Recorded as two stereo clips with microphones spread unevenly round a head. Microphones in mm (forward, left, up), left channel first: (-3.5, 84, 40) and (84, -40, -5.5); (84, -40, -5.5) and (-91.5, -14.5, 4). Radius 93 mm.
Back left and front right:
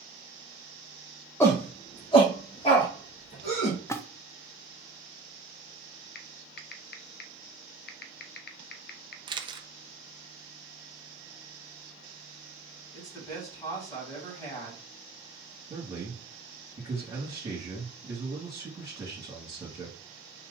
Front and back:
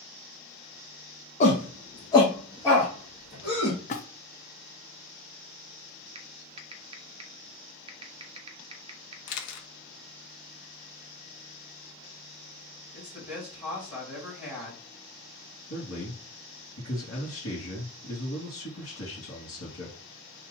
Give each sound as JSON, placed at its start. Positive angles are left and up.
{"t": 1.4, "sound": "a shout", "azimuth_deg": 50, "distance_m": 0.8}
{"t": 3.9, "sound": "a splash", "azimuth_deg": 45, "distance_m": 0.6}
{"t": 6.2, "sound": "typing on a keyboard", "azimuth_deg": 115, "distance_m": 0.5}
{"t": 9.3, "sound": "a camera shutter", "azimuth_deg": 10, "distance_m": 0.8}
{"t": 12.9, "sound": "a man speaking", "azimuth_deg": 55, "distance_m": 2.5}
{"t": 15.7, "sound": "a man speaking", "azimuth_deg": 10, "distance_m": 2.0}